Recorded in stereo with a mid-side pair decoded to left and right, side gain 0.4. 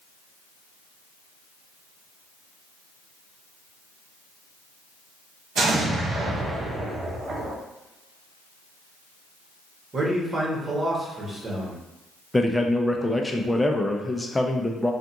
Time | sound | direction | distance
5.6 | an explosion | 60° right | 1.0 m
9.9 | a man speaking | 40° right | 1.7 m
12.3 | a man speaking | 15° left | 0.6 m